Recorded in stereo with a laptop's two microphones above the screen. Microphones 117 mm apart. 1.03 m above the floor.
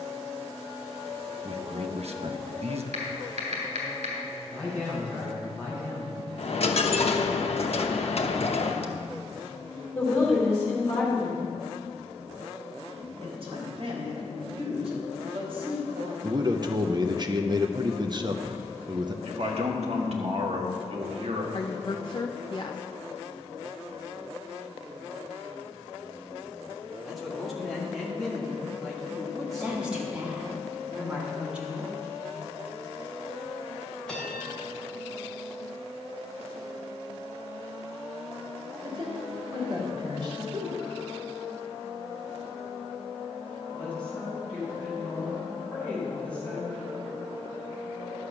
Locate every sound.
1.4 s a man speaking: 65° right (ahead or behind), 0.7 m
2.9 s typing on a keyboard: 80° right, 3 m
4.5 s a man speaking: 30° right (ahead or behind), 4 m
6.4 s a dropped coin: 60° left (ahead or behind), 0.8 m
9.9 s a woman speaking: 25° left (ahead or behind), 3.5 m
13.2 s a man speaking: 55° right (ahead or behind), 3.5 m
16.2 s a man speaking: 40° right (ahead or behind), 0.5 m
19.2 s a man speaking: 65° right (ahead or behind), 1.6 m
21.5 s a woman speaking: 45° left (ahead or behind), 0.6 m
27.1 s a man speaking: centre (ahead or behind), 1.7 m
29.6 s a woman speaking: 10° right (ahead or behind), 1.9 m
34.1 s a bell: 5° left (ahead or behind), 2 m
38.8 s a woman speaking: 45° right (ahead or behind), 2.5 m
43.7 s a woman speaking: 10° left (ahead or behind), 4 m